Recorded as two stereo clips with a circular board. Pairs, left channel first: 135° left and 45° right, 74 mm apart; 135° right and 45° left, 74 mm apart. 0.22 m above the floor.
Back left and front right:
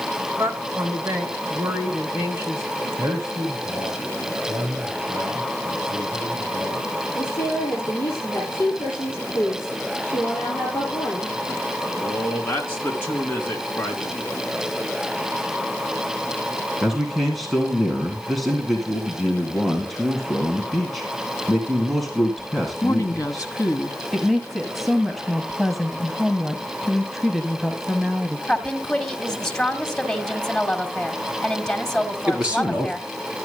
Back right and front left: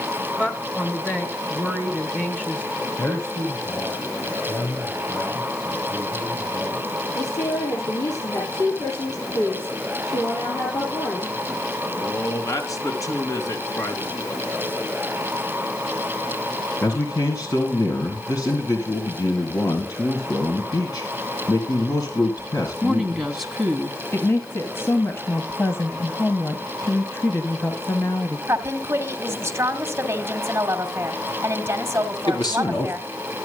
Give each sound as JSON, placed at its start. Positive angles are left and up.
{"t": 0.4, "sound": "a woman speaking", "azimuth_deg": -75, "distance_m": 1.3}
{"t": 3.0, "sound": "a man speaking", "azimuth_deg": -90, "distance_m": 3.5}
{"t": 7.2, "sound": "a woman speaking", "azimuth_deg": -170, "distance_m": 6.0}
{"t": 11.9, "sound": "a man speaking", "azimuth_deg": -165, "distance_m": 3.0}
{"t": 16.8, "sound": "a man speaking", "azimuth_deg": -135, "distance_m": 2.5}
{"t": 22.8, "sound": "a woman speaking", "azimuth_deg": 140, "distance_m": 2.0}
{"t": 24.1, "sound": "a woman speaking", "azimuth_deg": -135, "distance_m": 1.3}
{"t": 28.5, "sound": "a woman speaking", "azimuth_deg": 55, "distance_m": 1.4}
{"t": 32.3, "sound": "a man speaking", "azimuth_deg": -120, "distance_m": 4.0}